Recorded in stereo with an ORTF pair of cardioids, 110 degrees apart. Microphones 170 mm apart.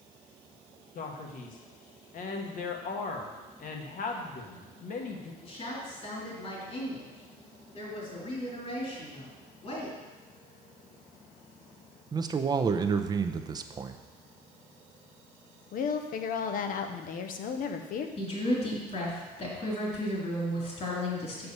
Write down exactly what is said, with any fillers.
Socrates, and there are, and have been, many... The chat sounded like English. There was a reiteration of, wait. Mister Waller intervened at this point. We'll figure all that out in a day or so, never fear. He drew a deep breath that quivered through the room with startling distinctness.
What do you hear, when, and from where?
0.9 s a man speaking: 55° left, 1.3 m
5.4 s a woman speaking: 40° left, 3 m
12.1 s a man speaking: 25° right, 0.6 m
15.7 s a woman speaking: 60° left, 0.8 m
18.2 s a woman speaking: 40° left, 3 m